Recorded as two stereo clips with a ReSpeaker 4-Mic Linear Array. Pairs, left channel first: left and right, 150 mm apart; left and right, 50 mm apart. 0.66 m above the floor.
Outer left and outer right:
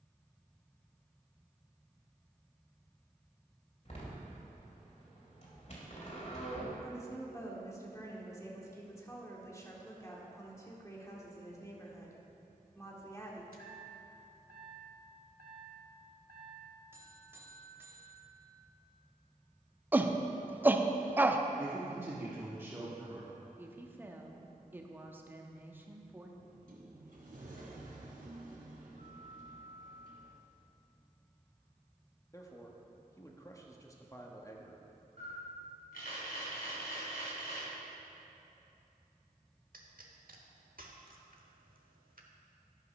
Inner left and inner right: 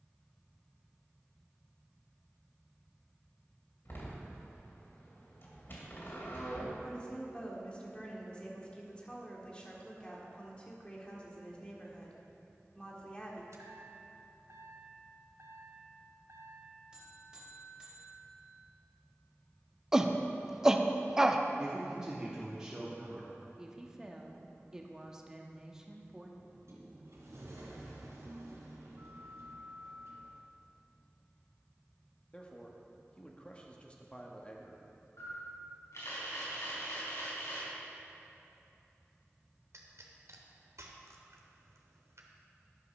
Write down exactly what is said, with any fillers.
However, on the same boat, Mister Vernon was able to keep a tolerably sharp lookout upon the two great houses in his neighborhood, Maudesley Abbey. Oh! Oh! Ah! If we continue to win show forever. If he fell, it was damnation for... Therefore, he would crush his justifiable anger.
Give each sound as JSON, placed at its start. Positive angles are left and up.
{"t": 3.9, "sound": "a door slam", "side_deg": 50, "distance_m": 2.0}
{"t": 6.8, "sound": "a woman speaking", "side_deg": 20, "distance_m": 1.7}
{"t": 13.5, "sound": "a chime", "side_deg": -85, "distance_m": 1.2}
{"t": 16.9, "sound": "a buzzer", "side_deg": -15, "distance_m": 2.5}
{"t": 19.9, "sound": "a shout", "side_deg": -10, "distance_m": 0.5}
{"t": 21.6, "sound": "a man speaking", "side_deg": -15, "distance_m": 1.5}
{"t": 23.6, "sound": "a woman speaking", "side_deg": -15, "distance_m": 0.9}
{"t": 26.4, "sound": "a sliding door", "side_deg": -70, "distance_m": 1.9}
{"t": 32.3, "sound": "a man speaking", "side_deg": 20, "distance_m": 1.0}
{"t": 35.2, "sound": "a camera shutter", "side_deg": 80, "distance_m": 3.5}
{"t": 39.7, "sound": "a pop", "side_deg": -70, "distance_m": 1.1}